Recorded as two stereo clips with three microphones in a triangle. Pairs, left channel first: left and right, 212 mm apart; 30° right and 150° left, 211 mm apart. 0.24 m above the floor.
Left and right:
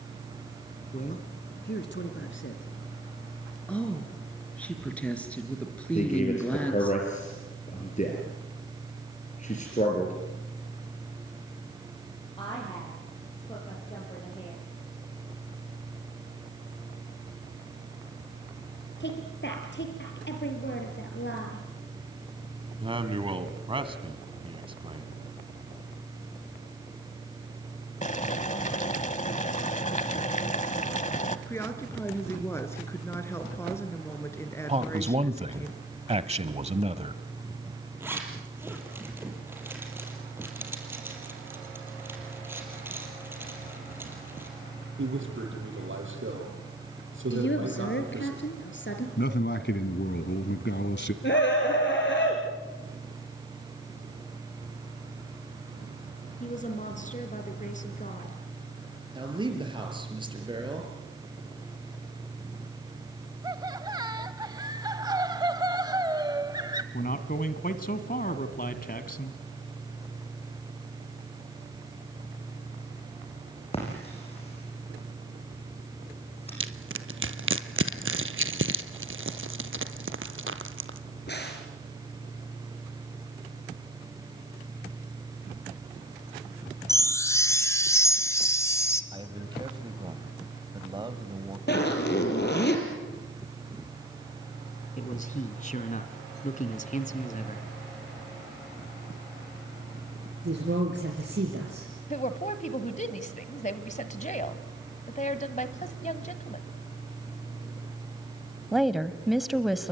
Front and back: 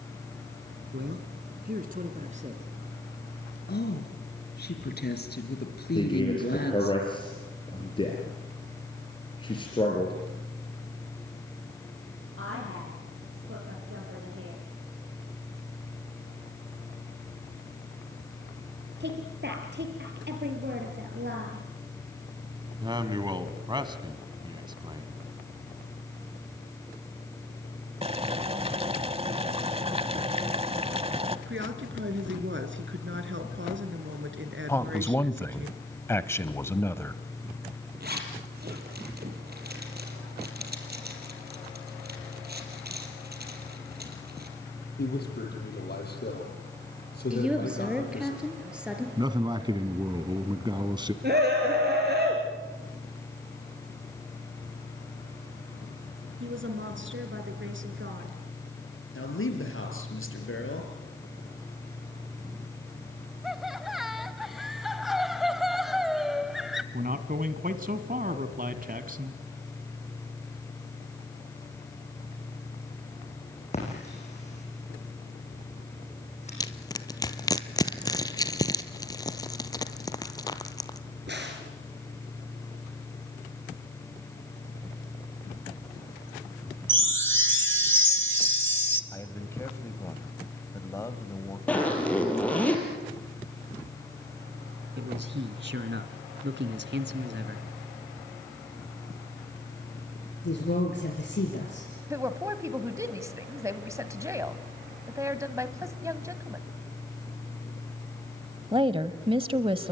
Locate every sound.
0.9 s a man speaking: 145° left, 2 m; by 2.7 s 90° left, 3.5 m
3.7 s a woman speaking: 5° left, 3.5 m
6.0 s a man speaking: 35° left, 4.5 m
12.4 s a woman speaking: 155° left, 6.5 m
19.0 s a woman speaking: 120° left, 6 m
22.8 s a man speaking: 145° right, 2 m
28.0 s boiling: 110° left, 1.1 m
31.5 s a woman speaking: 165° left, 2.5 m
34.7 s a man speaking: 95° right, 1.0 m
38.0 s a zipper: 170° right, 4.5 m
45.0 s a man speaking: 70° right, 7.5 m
47.3 s a woman speaking: 65° left, 4.5 m
49.2 s a man speaking: 85° left, 1.6 m
51.2 s a scream: 115° left, 4 m
56.4 s a woman speaking: 140° left, 3.5 m
59.1 s a man speaking: 25° right, 6 m
63.4 s laughter: 125° right, 1.1 m
66.9 s a man speaking: 120° left, 1.8 m
73.7 s a splash: 30° left, 8.5 m
76.6 s crushing: 105° right, 1.1 m
81.3 s a crack: 120° left, 4.5 m
86.9 s a chime: 165° left, 1.2 m
89.1 s a man speaking: 85° right, 1.7 m
91.7 s a zipper: 55° left, 5 m
95.0 s a man speaking: 135° left, 1.9 m
100.4 s a woman speaking: 60° right, 4 m
102.1 s a woman speaking: 85° left, 1.4 m
108.7 s a woman speaking: straight behind, 1.0 m